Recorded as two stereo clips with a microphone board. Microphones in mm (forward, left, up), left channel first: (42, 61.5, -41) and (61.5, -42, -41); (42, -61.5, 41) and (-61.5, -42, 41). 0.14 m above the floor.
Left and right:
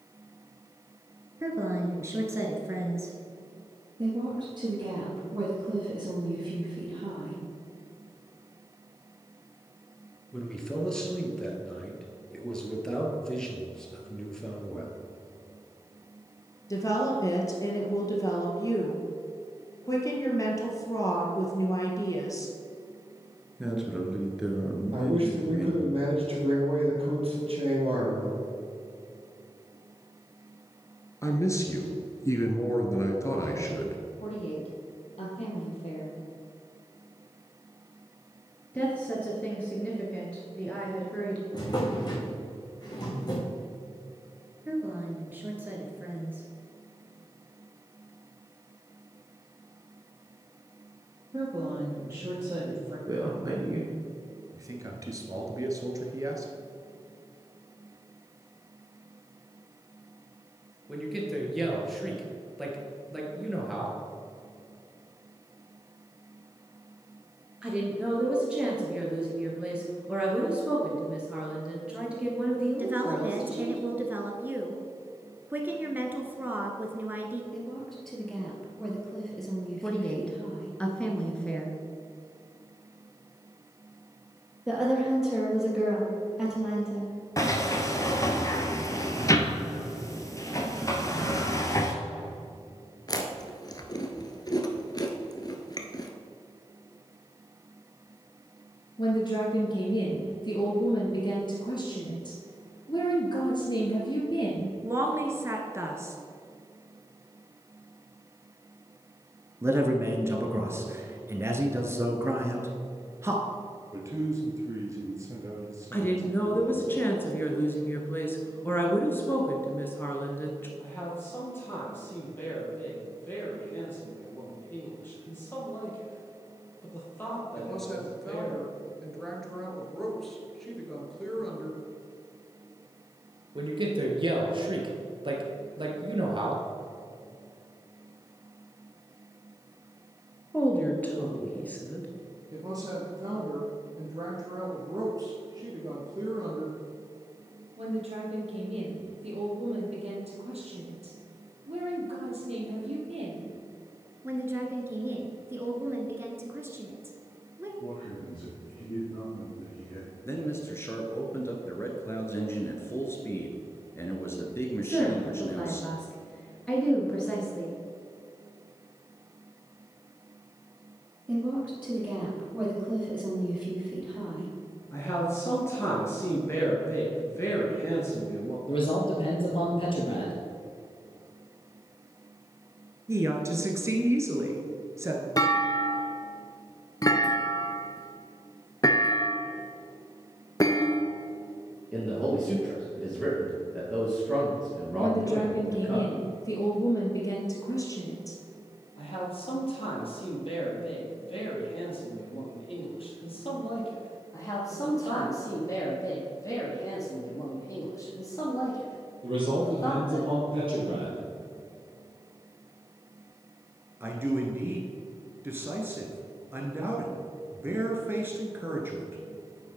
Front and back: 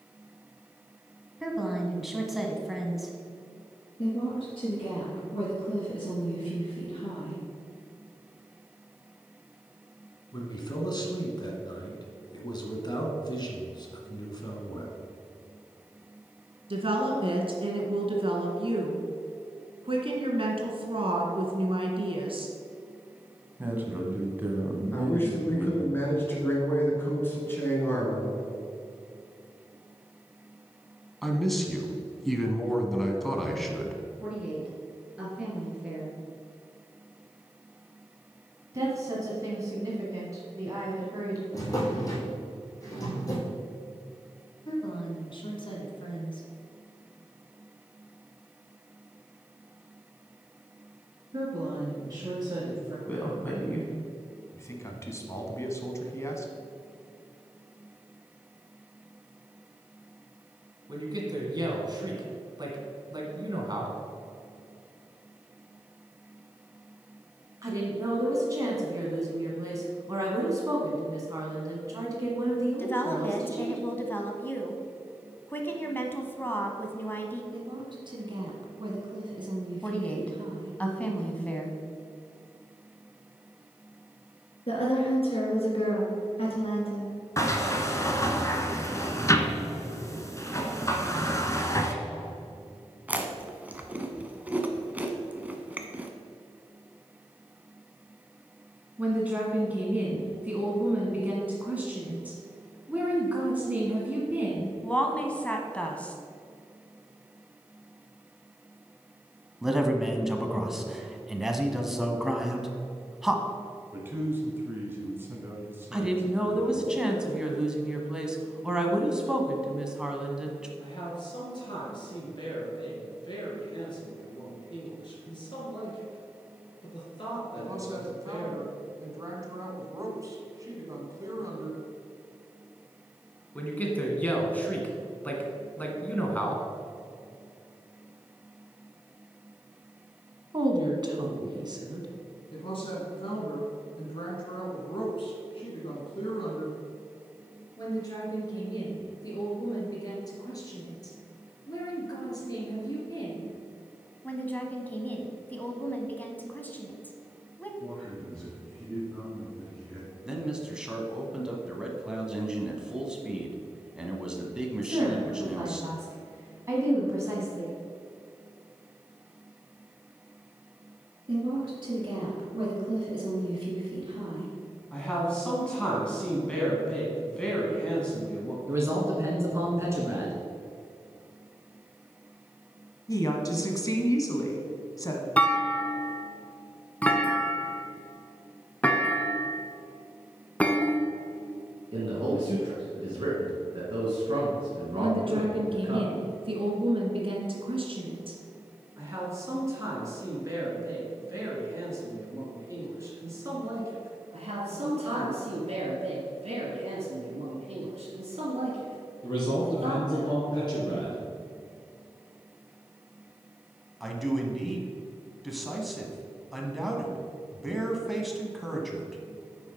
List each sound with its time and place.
1.4 s a woman speaking: 105° right, 1.5 m
4.0 s a woman speaking: 40° right, 3 m
10.3 s a man speaking: 20° left, 1.7 m
16.7 s a woman speaking: 155° left, 1.7 m
23.6 s a man speaking: 155° right, 1.3 m
24.9 s a man speaking: 80° right, 2 m
31.2 s a man speaking: 75° left, 1.2 m
34.2 s a woman speaking: 90° left, 3 m
38.7 s a woman speaking: 170° left, 1.7 m
41.5 s a drawer: 45° left, 2 m
44.6 s a woman speaking: 10° right, 1.8 m
51.3 s a woman speaking: 140° right, 3 m
53.1 s a man speaking: 70° right, 1.5 m
54.5 s a man speaking: 55° right, 1.2 m
60.9 s a man speaking: 170° right, 2.0 m
67.6 s a woman speaking: 155° right, 1.7 m
72.8 s a woman speaking: 45° right, 1.0 m
77.5 s a woman speaking: 175° right, 1.7 m
79.8 s a woman speaking: 40° left, 1.2 m
84.7 s a woman speaking: 5° left, 3 m
87.4 s a sliding door: 45° left, 0.9 m
93.1 s chewing: 100° left, 0.8 m
99.0 s a woman speaking: 100° left, 1.5 m
104.8 s a woman speaking: 75° right, 1.1 m
109.6 s a man speaking: 110° right, 1.1 m
113.9 s a man speaking: 130° right, 1.9 m
115.9 s a woman speaking: 100° left, 1.1 m
120.8 s a man speaking: 30° left, 3 m
127.5 s a woman speaking: 175° right, 1.7 m
133.6 s a man speaking: 85° right, 1.6 m
140.5 s a woman speaking: 170° left, 1.4 m
142.5 s a woman speaking: 30° right, 1.6 m
147.8 s a woman speaking: 65° right, 2.5 m
154.2 s a woman speaking: 60° right, 1.2 m
157.8 s a man speaking: 75° left, 2.5 m
160.2 s a man speaking: 100° left, 1.2 m
164.8 s a woman speaking: 170° left, 1.6 m
171.3 s a woman speaking: 150° right, 2.5 m
174.9 s a man speaking: 60° left, 1.5 m
178.7 s a man speaking: 110° left, 1.7 m
183.1 s a woman speaking: 40° right, 1.2 m
185.4 s a clunk: 60° left, 0.7 m
191.9 s a man speaking: 170° right, 2.0 m
195.0 s a woman speaking: 155° left, 1.9 m
199.0 s a man speaking: 110° left, 3 m
204.3 s a man speaking: 155° left, 2.0 m
209.2 s a man speaking: 50° right, 2.5 m
214.0 s a man speaking: 105° right, 1.4 m